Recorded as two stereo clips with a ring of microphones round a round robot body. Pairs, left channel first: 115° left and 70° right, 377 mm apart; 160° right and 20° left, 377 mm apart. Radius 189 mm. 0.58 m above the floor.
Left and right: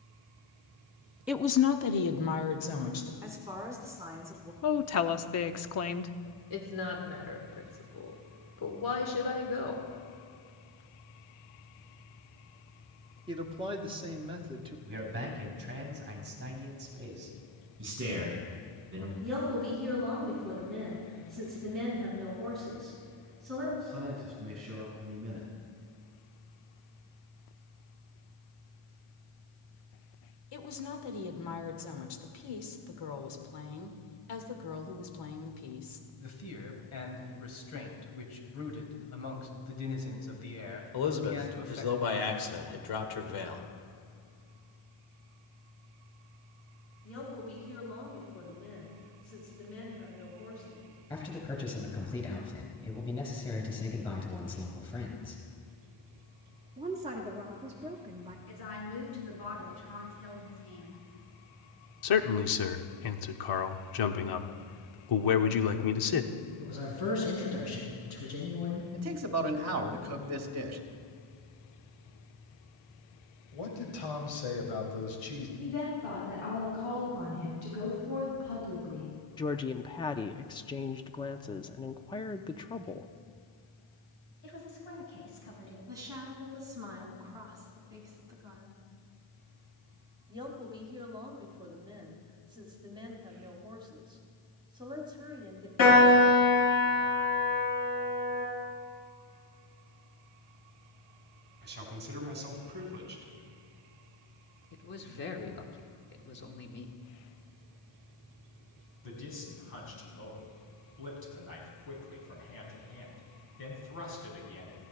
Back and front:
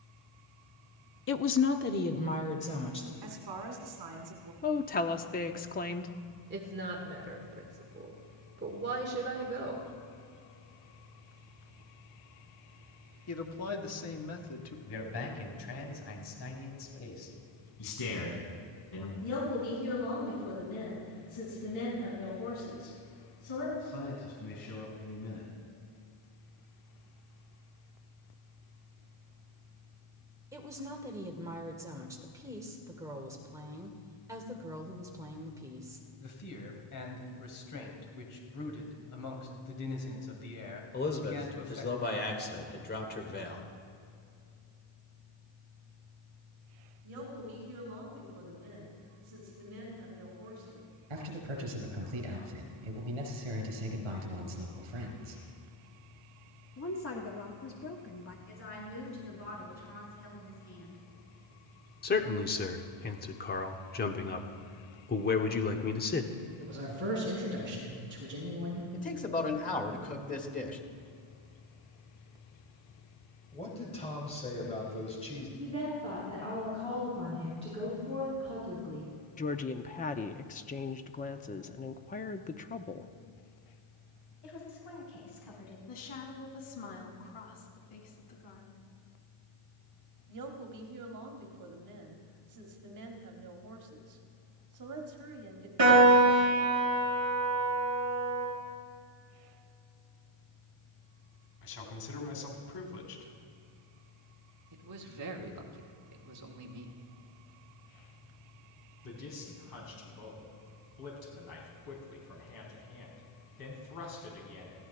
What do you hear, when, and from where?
1.3 s a woman speaking: 150° right, 0.7 m; by 3.1 s 125° left, 2.5 m
3.2 s a woman speaking: 15° left, 1.9 m
4.6 s a woman speaking: 145° left, 0.8 m
6.5 s a woman speaking: 85° left, 2.0 m
13.3 s a man speaking: 140° right, 1.5 m
14.9 s a man speaking: 130° right, 4.5 m
17.8 s a man speaking: 130° right, 7 m
19.2 s a woman speaking: 160° right, 7 m
23.8 s a man speaking: 125° right, 4.5 m
30.5 s a woman speaking: 105° left, 2 m
36.2 s a man speaking: 160° left, 3 m
40.9 s a man speaking: 140° left, 2 m
47.0 s a woman speaking: 55° left, 7 m
51.1 s a man speaking: 35° left, 4 m
56.8 s a woman speaking: 130° right, 1.4 m
58.5 s a woman speaking: 145° left, 7 m
62.0 s a man speaking: 140° left, 1.2 m
66.6 s a man speaking: 85° left, 7 m
68.9 s a man speaking: 95° right, 1.7 m
73.5 s a man speaking: 130° left, 3.5 m
75.6 s a woman speaking: 125° left, 6 m
79.4 s a woman speaking: 170° left, 0.7 m
84.4 s a woman speaking: 175° left, 4 m
85.9 s a woman speaking: 150° right, 4 m
90.3 s a woman speaking: 5° left, 1.7 m
95.8 s a piano: 70° left, 6 m
101.6 s a man speaking: 130° right, 4 m
104.7 s a man speaking: 55° left, 1.8 m
109.0 s a man speaking: 170° left, 5.5 m